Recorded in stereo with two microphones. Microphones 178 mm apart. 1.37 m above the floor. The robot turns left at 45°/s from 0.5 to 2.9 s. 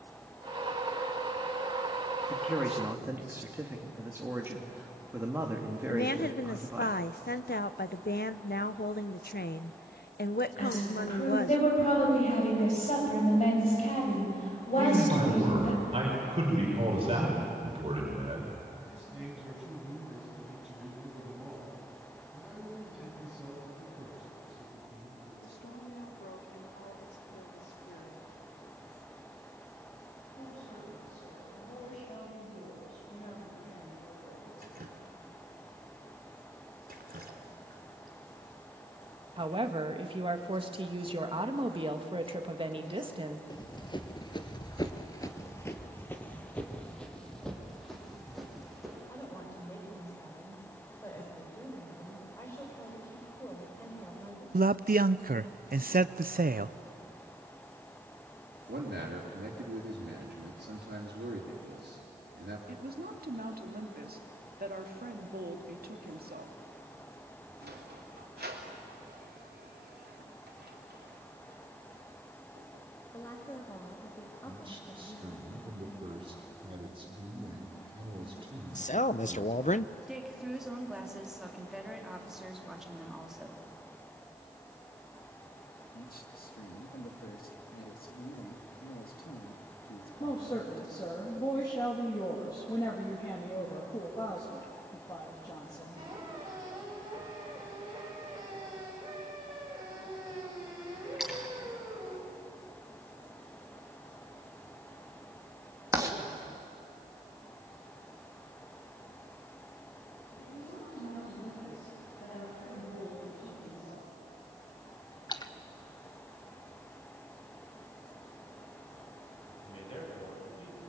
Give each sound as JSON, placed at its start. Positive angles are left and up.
{"t": 2.3, "sound": "a man speaking", "side_deg": 15, "distance_m": 2.0}
{"t": 5.9, "sound": "a woman speaking", "side_deg": 70, "distance_m": 0.7}
{"t": 10.6, "sound": "a woman speaking", "side_deg": 40, "distance_m": 6.5}
{"t": 14.8, "sound": "a man speaking", "side_deg": -35, "distance_m": 5.0}
{"t": 18.9, "sound": "a man speaking", "side_deg": -5, "distance_m": 8.0}
{"t": 25.4, "sound": "a woman speaking", "side_deg": 80, "distance_m": 3.5}
{"t": 30.3, "sound": "a woman speaking", "side_deg": 40, "distance_m": 9.5}
{"t": 34.6, "sound": "dripping", "side_deg": -60, "distance_m": 2.5}
{"t": 39.4, "sound": "a woman speaking", "side_deg": -30, "distance_m": 1.9}
{"t": 43.5, "sound": "running footsteps", "side_deg": 25, "distance_m": 1.8}
{"t": 49.1, "sound": "a woman speaking", "side_deg": 20, "distance_m": 5.5}
{"t": 54.5, "sound": "a man speaking", "side_deg": -60, "distance_m": 0.6}
{"t": 58.7, "sound": "a man speaking", "side_deg": -80, "distance_m": 3.5}
{"t": 62.7, "sound": "a woman speaking", "side_deg": -60, "distance_m": 2.5}
{"t": 67.6, "sound": "a sliding door", "side_deg": -70, "distance_m": 3.0}
{"t": 73.1, "sound": "a woman speaking", "side_deg": 20, "distance_m": 2.0}
{"t": 74.5, "sound": "a man speaking", "side_deg": -30, "distance_m": 4.0}
{"t": 78.8, "sound": "a man speaking", "side_deg": 45, "distance_m": 0.6}
{"t": 80.1, "sound": "a woman speaking", "side_deg": -5, "distance_m": 3.0}
{"t": 85.9, "sound": "a man speaking", "side_deg": 60, "distance_m": 2.5}
{"t": 90.2, "sound": "a woman speaking", "side_deg": 25, "distance_m": 2.5}
{"t": 96.0, "sound": "a squeak", "side_deg": -25, "distance_m": 5.5}
{"t": 101.2, "sound": "a splash", "side_deg": 0, "distance_m": 4.5}
{"t": 105.9, "sound": "writing", "side_deg": -20, "distance_m": 2.5}
{"t": 110.4, "sound": "a woman speaking", "side_deg": 60, "distance_m": 8.0}
{"t": 115.3, "sound": "a splash", "side_deg": 25, "distance_m": 1.0}
{"t": 119.6, "sound": "a man speaking", "side_deg": 30, "distance_m": 6.5}